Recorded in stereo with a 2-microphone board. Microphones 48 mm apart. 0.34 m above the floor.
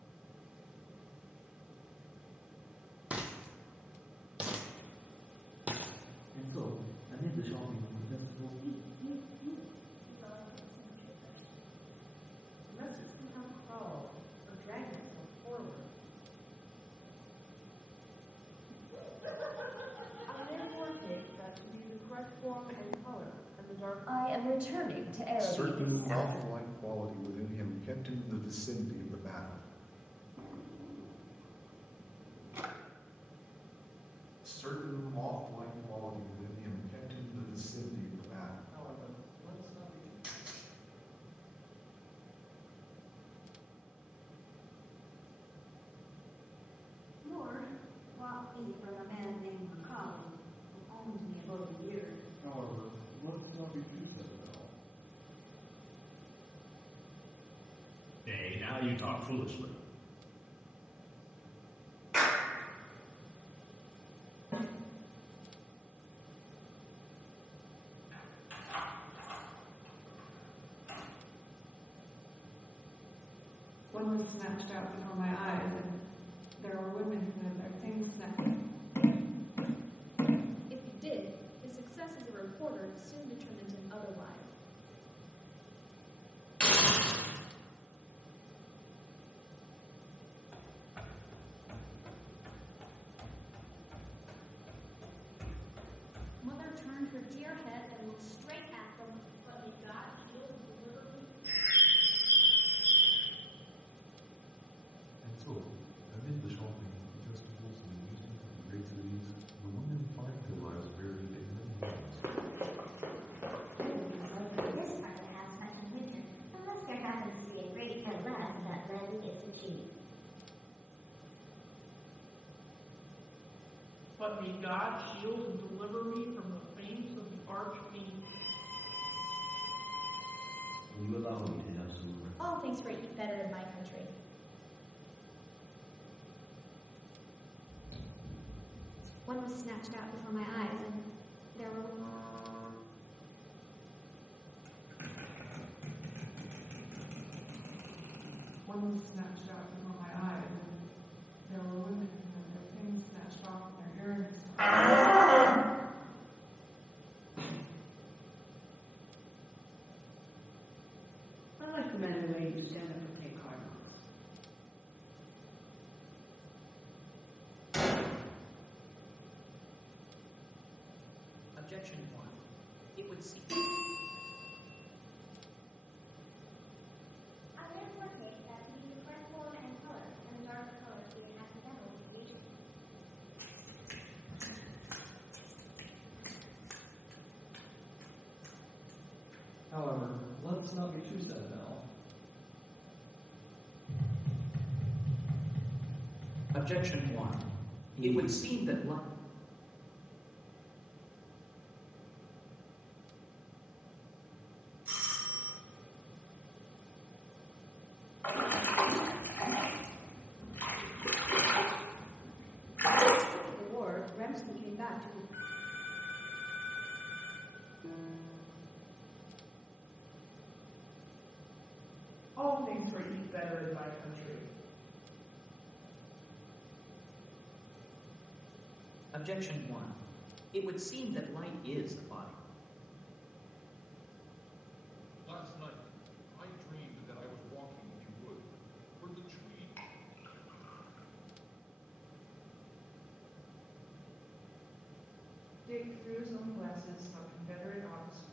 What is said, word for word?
And so, la mezzo shopping just walking. Unless it's become crawled or dragging itself forward. Form and color, and the dark. I am returning to Araby. Certain moth-like quality within him kept him in the vicinity of the battle. Certain moth-like quality within him kept him in the vicinity of the battle. However, let's not be. Lord, walk me from a man named Macaulay, who owns me about a year. However, let's not be too sentimental. Hey, now you talk foolishly. One was snatched out before my eyes, and there are women who had their things snatched. If you did, his success as a reporter soon determined him otherwise. Mother turned her dear head and looked straight at them, but he got healed deliberately. And so, amid the shopping, festivals, and amusements and gratuities, the women find their lives varied in many ways. This part of the house much in winter, unless there happens to be a great terrace that readily gets achieved. But may God shield and deliver me from the flames of the archfiend. Will you allow me to have some more? All things great eat better in my country. One was snatched out before my eyes, and there were... One was snatched out before my eyes, and there were women who had their things snatched off and their earrings. Unlike the men and ladies who stand up and play cardinals. Objection one. It would seem. I therefore take that to be the correct form and color, and the dark color to be an accidental deviation. However, let's not be too sentimental. Objection one. It would seem that one. All things were eat better in my country. Objection one. It would seem that light is the body. Last night, I dreamed that I was walking in a wood, where the tree... Dick, through his own glasses, saw Confederate officers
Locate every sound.
3.1 s a dropped coin: 30° right (ahead or behind), 0.8 m
6.3 s a man speaking: 35° right (ahead or behind), 3 m
8.6 s a woman speaking: 45° right (ahead or behind), 1.9 m
12.7 s a woman speaking: 45° right (ahead or behind), 1.7 m
18.7 s laughter: 30° right (ahead or behind), 2.5 m
20.3 s a woman speaking: 20° left (ahead or behind), 1.1 m
24.1 s a woman speaking: 35° right (ahead or behind), 1.5 m
25.4 s a man speaking: 5° left (ahead or behind), 0.9 m
30.4 s a drawer: 70° right (ahead or behind), 0.5 m
34.4 s a man speaking: 10° right (ahead or behind), 2.5 m
38.7 s a man speaking: 50° right (ahead or behind), 1.9 m
40.2 s a camera shutter: 20° right (ahead or behind), 1.8 m
47.2 s a woman speaking: 60° right (ahead or behind), 2 m
52.4 s a man speaking: 45° right (ahead or behind), 2.0 m
58.2 s a man speaking: 10° left (ahead or behind), 1.4 m
62.1 s a clap: 10° right (ahead or behind), 2.5 m
64.5 s a snare drum: 40° right (ahead or behind), 1.6 m
68.1 s keys jangling: 25° right (ahead or behind), 3 m
73.9 s a woman speaking: 20° left (ahead or behind), 1.4 m
78.4 s a rattle: 70° left (ahead or behind), 0.5 m
80.7 s a woman speaking: 5° left (ahead or behind), 0.9 m
86.6 s a hiss: 20° left (ahead or behind), 0.9 m
90.5 s running footsteps: 5° right (ahead or behind), 1.1 m; by 96.3 s 10° right (ahead or behind), 4 m
96.4 s a woman speaking: 15° right (ahead or behind), 0.8 m
99.4 s a woman speaking: 30° right (ahead or behind), 2.5 m
101.4 s a bird: 70° right (ahead or behind), 2.5 m
105.2 s a man speaking: 15° left (ahead or behind), 1.4 m
111.8 s running footsteps: 60° right (ahead or behind), 1.4 m; by 114.7 s 35° right (ahead or behind), 3.5 m
113.8 s a woman speaking: 60° right (ahead or behind), 3 m
118.0 s a woman speaking: 45° right (ahead or behind), 1.3 m
124.2 s a woman speaking: 20° right (ahead or behind), 2 m
128.2 s a violin: 40° left (ahead or behind), 0.5 m
130.9 s a man speaking: 40° right (ahead or behind), 1.9 m
132.4 s a woman speaking: 5° left (ahead or behind), 0.9 m
137.7 s chewing: 90° right, 1.5 m
139.3 s a woman speaking: 5° left (ahead or behind), 0.9 m
142.0 s typing on a keyboard: 20° right (ahead or behind), 1.4 m
144.7 s a zipper: 55° right (ahead or behind), 1.3 m
148.7 s a woman speaking: 20° right (ahead or behind), 2 m
154.6 s a shout: 15° left (ahead or behind), 1.1 m
157.4 s a snare drum: 20° right (ahead or behind), 2.5 m
161.6 s a woman speaking: 35° right (ahead or behind), 2.5 m
167.7 s a gunshot: 10° left (ahead or behind), 0.7 m
171.6 s a man speaking: centre (ahead or behind), 1.1 m
173.5 s a bell: centre (ahead or behind), 3 m
177.6 s a woman speaking: 35° right (ahead or behind), 1.4 m
183.4 s footsteps: 50° right (ahead or behind), 0.9 m; by 185.0 s 75° right (ahead or behind), 1.9 m
185.3 s footsteps: 80° left, 1.2 m; by 189.4 s 20° right (ahead or behind), 5 m
189.7 s a man speaking: 15° right (ahead or behind), 1.7 m
193.9 s tapping: 40° right (ahead or behind), 2 m
196.5 s a man speaking: 20° right (ahead or behind), 1.2 m
198.0 s a man speaking: 20° left (ahead or behind), 0.8 m
204.8 s a doorbell: 45° right (ahead or behind), 2.5 m
208.2 s a splash: 35° left (ahead or behind), 1.1 m
213.3 s a woman speaking: 5° right (ahead or behind), 1.2 m
215.3 s a phone ringing: 55° right (ahead or behind), 2.0 m
217.8 s a piano: 85° right, 1.4 m
222.4 s a woman speaking: 15° right (ahead or behind), 3 m
229.1 s a man speaking: 10° left (ahead or behind), 1.0 m
235.2 s a man speaking: 5° left (ahead or behind), 1.0 m
239.8 s a clink: 45° left (ahead or behind), 1.2 m
245.7 s a woman speaking: 35° right (ahead or behind), 1.3 m